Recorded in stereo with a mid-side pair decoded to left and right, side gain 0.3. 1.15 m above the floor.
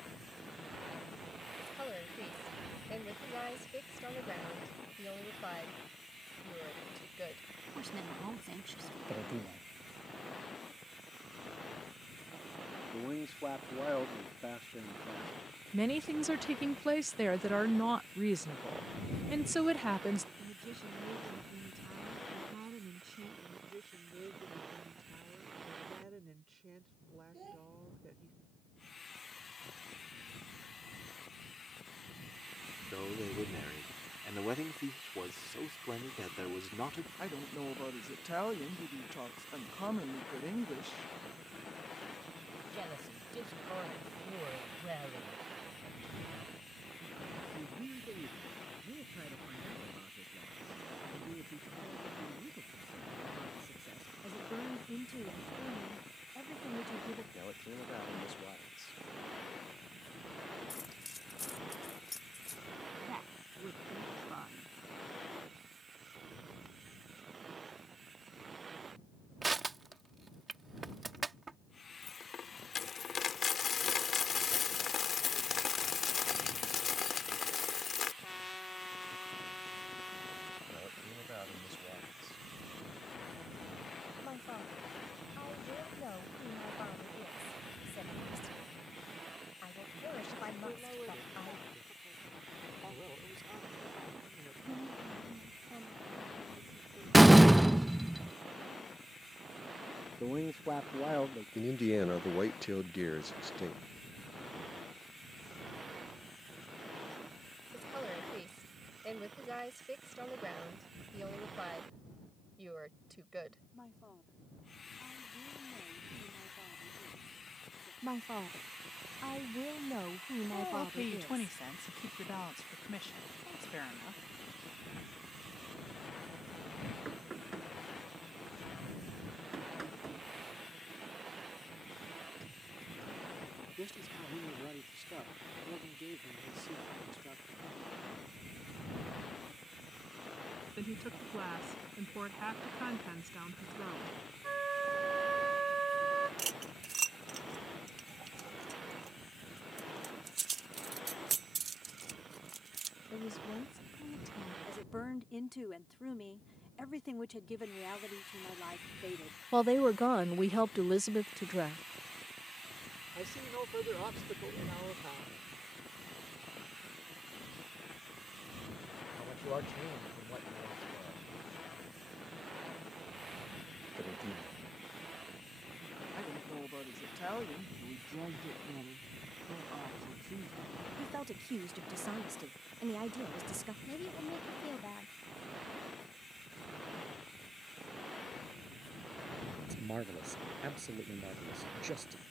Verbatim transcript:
Color increased, and with his eyes fixed on the ground, he only replied, "You were too good." Of course, they were both anxious. The wings flapped wildly, faster and faster. Many things are taking place there that are not reasonable. And so it happens. The magician moved in from the tower and had an enchant. The magician moved in from the tower and had an enchant black dog that he... So they were married, and the wedding feast was so splendid that there was not a... I don't know about his Italian, but he talks uncommonly good English. Jealousy, discord, fury, rally. If you really believe it, we'll try to find out about his loss, and do what we can to be legal concern about his success. As it burns into and through, everything that you give it go, it came about in this wise. That would be fun. The wings flapped wildly. In Indiana, the white-tailed deer is extinct. His color increased, and with his eyes fixed on the ground, he only replied, "You are too good." My father. I will know who my father is. My father. I will know who my oh, father I'll pay you is. twenty cents and keep your balance for commission. That's fair enough. Just as Calhoun was ready to start, Morgan gave him his secret instruction. Then he took the glass and poured half the contents down her throat. There was once upon a time, as it burned into and through me, everything which had given reality to my life faded. While they were gone, we helped Elizabeth to dress. I see no further obstacle in our path. How much you are changed from what you once were. I don't know about his Italian. We judged it better. He felt accused of dishonesty, and the idea was discussed. Maybe it will make you feel bad. It's marvelous. Absolutely marvelous. Just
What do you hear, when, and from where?
1.6 s a woman speaking: 15° left
7.8 s a woman speaking: 45° right
9.1 s a man speaking: 25° right
12.9 s a man speaking: 5° left
15.7 s a woman speaking: 20° right
20.4 s a woman speaking: 65° right
23.4 s a woman speaking: 55° right
27.3 s a child speaking: 65° right
32.9 s a man speaking: 10° left
37.2 s a woman speaking: 10° right
42.7 s a man speaking: 35° right
47.4 s a man speaking: 35° right
54.2 s a woman speaking: 5° left
57.3 s a man speaking: 60° left
60.7 s keys jangling: 30° left
63.0 s a woman speaking: 55° right
69.4 s crushing: 40° right
72.0 s a dropped coin: 65° left
78.2 s a trumpet: 20° left
80.7 s a man speaking: 40° right
84.2 s a woman speaking: 65° left
90.6 s a woman speaking: 5° right
94.6 s a woman speaking: 20° right
97.1 s a door slam: 15° right
100.2 s a man speaking: straight ahead
101.5 s a man speaking: 15° left
107.7 s a woman speaking: 25° right
113.7 s a woman speaking: 30° left
118.0 s a woman speaking: 15° right
120.5 s a woman speaking: 50° left
127.0 s knocking: 50° right
133.8 s a man speaking: 20° right
140.8 s a woman speaking: 35° right
144.4 s a flute: 50° right
146.4 s cutlery clinking: 65° right
153.1 s a woman speaking: 45° left
154.7 s a woman speaking: 25° left
159.5 s a woman speaking: 10° right
163.2 s a man speaking: 65° right
169.2 s a man speaking: 65° left
174.0 s a man speaking: straight ahead
176.2 s a woman speaking: 5° left
177.8 s a man speaking: 50° right
181.0 s a woman speaking: 50° right
183.9 s a woman speaking: 50° left
189.6 s a man speaking: 50° right